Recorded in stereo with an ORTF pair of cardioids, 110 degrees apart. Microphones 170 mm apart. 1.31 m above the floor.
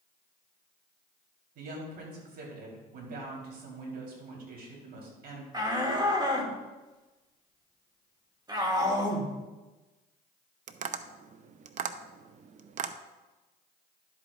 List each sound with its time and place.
1.6 s a woman speaking: 70° right, 3.5 m
5.5 s a shout: 25° right, 3 m
10.7 s tapping: 45° right, 0.6 m